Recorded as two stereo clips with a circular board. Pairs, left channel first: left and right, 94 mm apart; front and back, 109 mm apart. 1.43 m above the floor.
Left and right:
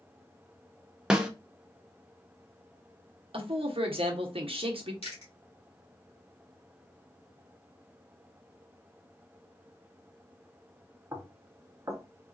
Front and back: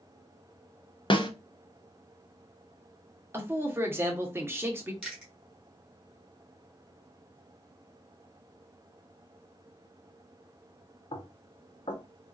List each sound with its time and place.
1.1 s a snare drum: 10° right, 0.6 m
3.3 s a man speaking: 110° right, 1.0 m
5.0 s chewing: 95° left, 2.5 m
11.1 s knocking: 30° right, 0.7 m